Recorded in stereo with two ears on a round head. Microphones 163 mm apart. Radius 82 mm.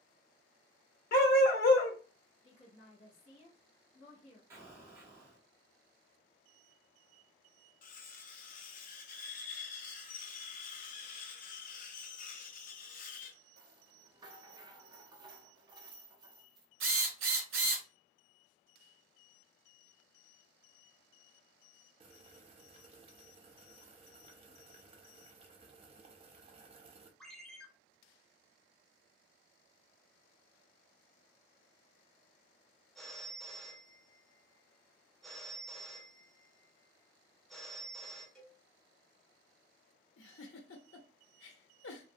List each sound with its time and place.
1.1 s a dog barking: 55° left (ahead or behind), 0.7 m
2.4 s a woman speaking: 40° left (ahead or behind), 1.4 m
4.5 s an explosion: 15° right (ahead or behind), 1.4 m
7.8 s cutlery clinking: 45° left (ahead or behind), 0.5 m
13.6 s a rattle: 25° right (ahead or behind), 0.7 m
16.8 s a drill: 80° right, 1.3 m
22.0 s boiling: 30° right (ahead or behind), 0.6 m
27.2 s a ringtone: centre (ahead or behind), 2 m
33.0 s a phone ringing: centre (ahead or behind), 1.1 m
38.4 s a cowbell: centre (ahead or behind), 1.8 m
40.2 s a giggle: 70° left (ahead or behind), 0.6 m